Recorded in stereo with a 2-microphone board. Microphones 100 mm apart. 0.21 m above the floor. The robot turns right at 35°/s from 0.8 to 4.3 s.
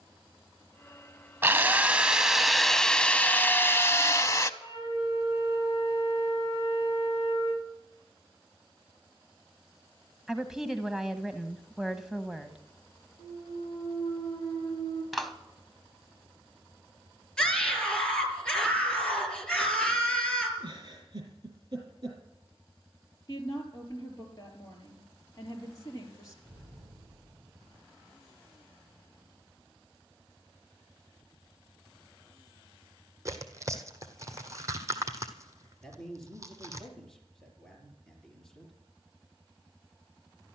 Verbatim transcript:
I repeated what I had written, word for word. She had not opened her book that morning, and had been sitting for That means news of importance, said Webb at the instant.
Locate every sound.
1.4 s a drill: 40° right, 0.6 m; by 4.5 s 60° left, 0.6 m
4.6 s a flute: 5° right (ahead or behind), 8 m
10.3 s a woman speaking: 5° right (ahead or behind), 1.1 m
13.2 s a clunk: 35° left (ahead or behind), 8.5 m
15.1 s a clap: centre (ahead or behind), 1.2 m
17.4 s a scream: 10° left (ahead or behind), 4.5 m
20.6 s a giggle: 45° right (ahead or behind), 3.5 m
23.3 s a woman speaking: 35° left (ahead or behind), 4.5 m
26.4 s an explosion: 20° right (ahead or behind), 4 m
33.2 s tearing paper: 30° right (ahead or behind), 1.7 m
35.8 s a man speaking: 5° left (ahead or behind), 5 m